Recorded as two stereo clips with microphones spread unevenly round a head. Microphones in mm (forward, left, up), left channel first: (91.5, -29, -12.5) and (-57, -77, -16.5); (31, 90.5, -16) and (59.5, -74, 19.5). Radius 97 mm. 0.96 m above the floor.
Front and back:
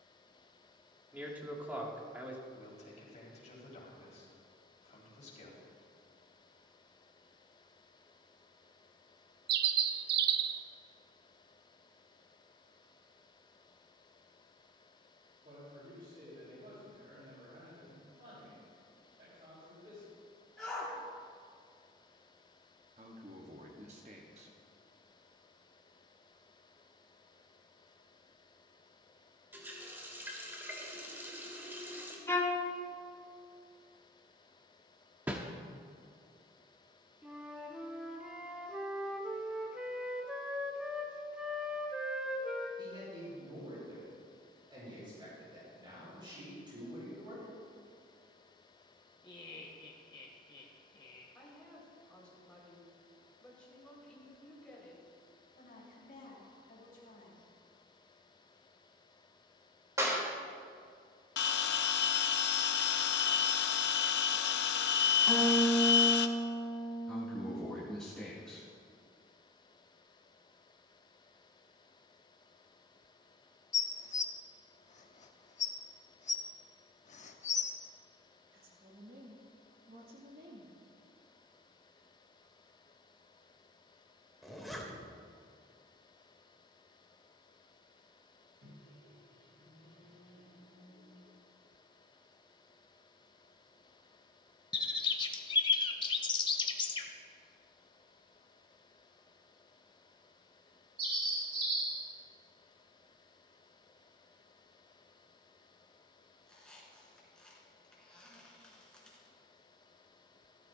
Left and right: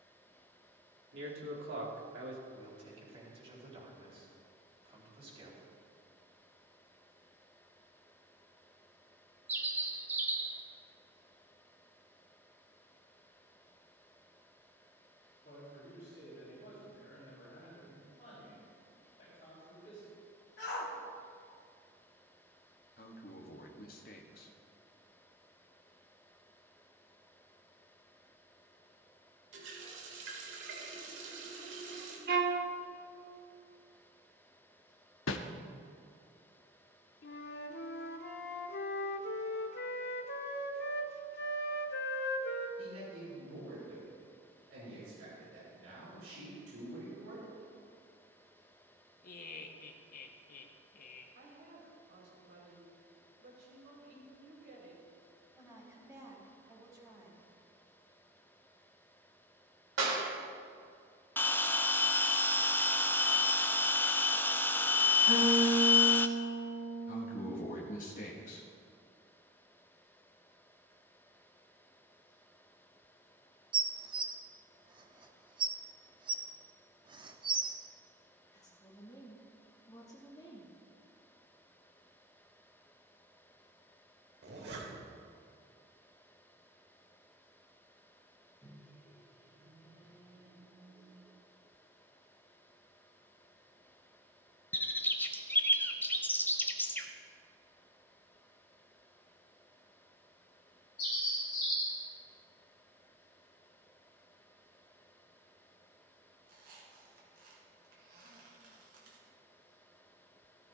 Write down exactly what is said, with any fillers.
Near two o'clock, I was... We'll take advantage of the darkness. Come to the scaffold. But for you say that he wasn't there and never has been, honey, that comes with this... How to avoid mistakes. He had ignored you, and he expected that now she too would ignore him? I have, Autopilot, but she won't even look at it. Oh no, too bad. I will try. How to avoid mistakes. That's a clever name. What's in the name?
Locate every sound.
1.1 s a man speaking: 85° right, 3 m
2.5 s a man speaking: 20° right, 4 m
9.5 s a bird: 155° right, 0.6 m
15.4 s a man speaking: 150° left, 4.5 m
20.6 s a shout: 105° left, 1.8 m
23.0 s a man speaking: 140° left, 1.1 m
29.5 s a running tap: 85° right, 2.5 m
32.3 s a violin: 55° right, 1.7 m
35.3 s a whoosh: 115° left, 0.7 m
37.2 s a flute: 115° left, 0.7 m
42.8 s a man speaking: 105° right, 5 m
49.2 s laughter: 85° left, 1.3 m
51.4 s a woman speaking: 65° right, 5 m
55.5 s a woman speaking: 10° right, 4 m
60.0 s a clap: 90° right, 3.5 m
61.4 s a bell: 20° left, 0.6 m
65.3 s a guitar: 75° right, 3.5 m
67.1 s a man speaking: 105° left, 1.6 m
73.7 s dishes clattering: 20° right, 0.9 m
78.5 s a woman speaking: 165° left, 2 m
84.4 s a zipper: 70° right, 2.0 m
88.6 s a microwave: 165° right, 3 m
94.7 s a bird: 10° left, 0.8 m
101.0 s a bird: 150° left, 5 m
106.4 s a squeak: 65° right, 3.5 m